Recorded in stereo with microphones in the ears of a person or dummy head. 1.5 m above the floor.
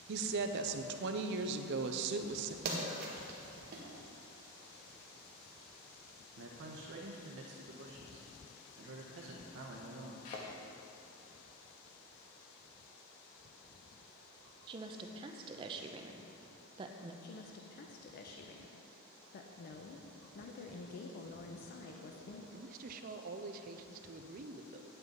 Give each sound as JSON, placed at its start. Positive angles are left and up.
{"t": 0.1, "sound": "a woman speaking", "side_deg": -60, "distance_m": 0.6}
{"t": 2.6, "sound": "a splash", "side_deg": -55, "distance_m": 1.5}
{"t": 6.4, "sound": "a man speaking", "side_deg": -70, "distance_m": 1.0}
{"t": 10.2, "sound": "a thud", "side_deg": 30, "distance_m": 0.9}
{"t": 14.7, "sound": "a woman speaking", "side_deg": -30, "distance_m": 0.7}
{"t": 17.2, "sound": "a woman speaking", "side_deg": 40, "distance_m": 0.6}
{"t": 22.5, "sound": "a man speaking", "side_deg": -50, "distance_m": 0.6}